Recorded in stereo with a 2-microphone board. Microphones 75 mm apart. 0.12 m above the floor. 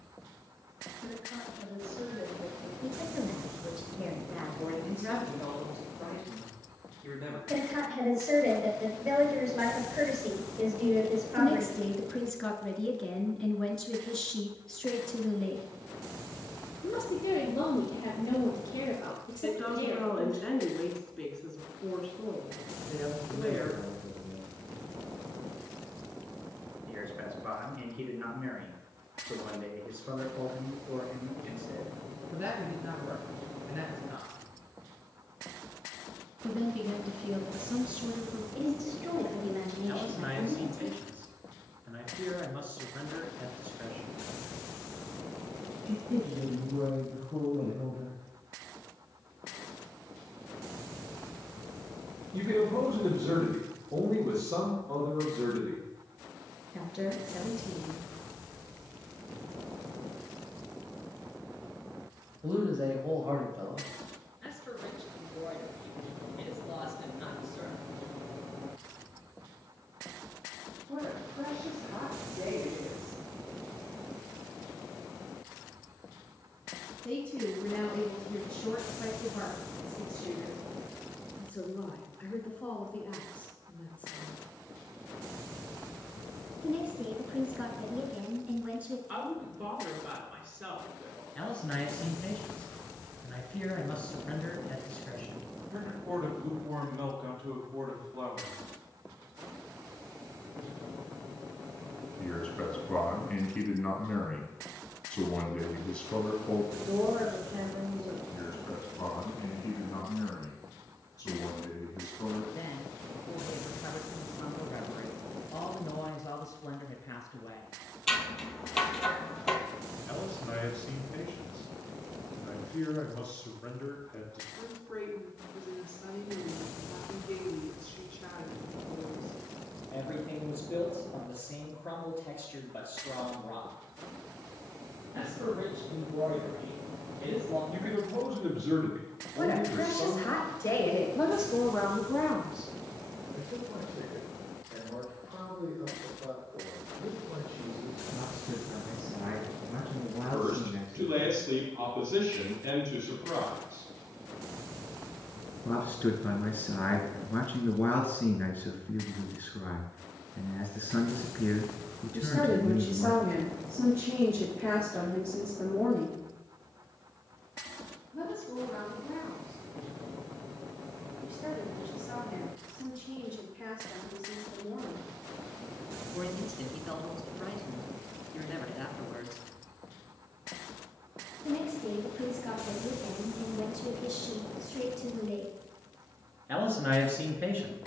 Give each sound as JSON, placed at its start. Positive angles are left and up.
{"t": 1.0, "sound": "a woman speaking", "side_deg": -10, "distance_m": 1.8}
{"t": 2.8, "sound": "a woman speaking", "side_deg": -10, "distance_m": 1.9}
{"t": 4.6, "sound": "a man speaking", "side_deg": -20, "distance_m": 4.0}
{"t": 7.5, "sound": "a woman speaking", "side_deg": -40, "distance_m": 1.9}
{"t": 11.3, "sound": "a woman speaking", "side_deg": 10, "distance_m": 1.2}
{"t": 16.8, "sound": "a woman speaking", "side_deg": 55, "distance_m": 2.5}
{"t": 19.4, "sound": "a woman speaking", "side_deg": 10, "distance_m": 1.1}
{"t": 22.9, "sound": "a man speaking", "side_deg": 15, "distance_m": 1.2}
{"t": 26.9, "sound": "a man speaking", "side_deg": -25, "distance_m": 1.4}
{"t": 32.3, "sound": "a man speaking", "side_deg": -30, "distance_m": 2.0}
{"t": 36.4, "sound": "a woman speaking", "side_deg": -15, "distance_m": 1.1}
{"t": 38.5, "sound": "a woman speaking", "side_deg": -45, "distance_m": 2.0}
{"t": 39.9, "sound": "a man speaking", "side_deg": -25, "distance_m": 1.1}
{"t": 45.9, "sound": "a woman speaking", "side_deg": -35, "distance_m": 2.5}
{"t": 52.3, "sound": "a man speaking", "side_deg": -50, "distance_m": 2.5}
{"t": 56.7, "sound": "a woman speaking", "side_deg": -10, "distance_m": 2.0}
{"t": 62.4, "sound": "a man speaking", "side_deg": -50, "distance_m": 2.5}
{"t": 64.4, "sound": "a man speaking", "side_deg": 0, "distance_m": 1.9}
{"t": 70.9, "sound": "a woman speaking", "side_deg": -55, "distance_m": 3.0}
{"t": 77.0, "sound": "a woman speaking", "side_deg": 20, "distance_m": 1.3}
{"t": 81.3, "sound": "a woman speaking", "side_deg": 20, "distance_m": 1.1}
{"t": 86.6, "sound": "a woman speaking", "side_deg": -20, "distance_m": 1.1}
{"t": 89.1, "sound": "a woman speaking", "side_deg": -25, "distance_m": 1.8}
{"t": 91.3, "sound": "a man speaking", "side_deg": 15, "distance_m": 1.4}
{"t": 95.7, "sound": "a man speaking", "side_deg": -65, "distance_m": 3.0}
{"t": 102.2, "sound": "a man speaking", "side_deg": 10, "distance_m": 1.3}
{"t": 106.7, "sound": "a woman speaking", "side_deg": -65, "distance_m": 3.0}
{"t": 108.3, "sound": "a man speaking", "side_deg": 40, "distance_m": 2.5}
{"t": 112.5, "sound": "a woman speaking", "side_deg": 45, "distance_m": 1.4}
{"t": 118.1, "sound": "scissors", "side_deg": 5, "distance_m": 0.7}
{"t": 120.1, "sound": "a man speaking", "side_deg": 15, "distance_m": 1.5}
{"t": 124.6, "sound": "a woman speaking", "side_deg": 15, "distance_m": 1.3}
{"t": 129.9, "sound": "a man speaking", "side_deg": 25, "distance_m": 2.5}
{"t": 135.1, "sound": "a man speaking", "side_deg": -50, "distance_m": 3.0}
{"t": 137.7, "sound": "a man speaking", "side_deg": -45, "distance_m": 2.5}
{"t": 139.4, "sound": "a woman speaking", "side_deg": 35, "distance_m": 1.7}
{"t": 141.2, "sound": "a woman speaking", "side_deg": -5, "distance_m": 3.5}
{"t": 143.3, "sound": "a man speaking", "side_deg": -60, "distance_m": 3.0}
{"t": 148.1, "sound": "a man speaking", "side_deg": -30, "distance_m": 1.9}
{"t": 150.3, "sound": "a man speaking", "side_deg": -45, "distance_m": 3.0}
{"t": 155.7, "sound": "a man speaking", "side_deg": 25, "distance_m": 1.7}
{"t": 162.1, "sound": "a woman speaking", "side_deg": -30, "distance_m": 3.5}
{"t": 168.1, "sound": "a woman speaking", "side_deg": 25, "distance_m": 2.5}
{"t": 171.2, "sound": "a woman speaking", "side_deg": -15, "distance_m": 3.0}
{"t": 176.1, "sound": "a man speaking", "side_deg": 5, "distance_m": 1.1}
{"t": 181.4, "sound": "a woman speaking", "side_deg": -5, "distance_m": 3.0}
{"t": 186.5, "sound": "a man speaking", "side_deg": -30, "distance_m": 1.3}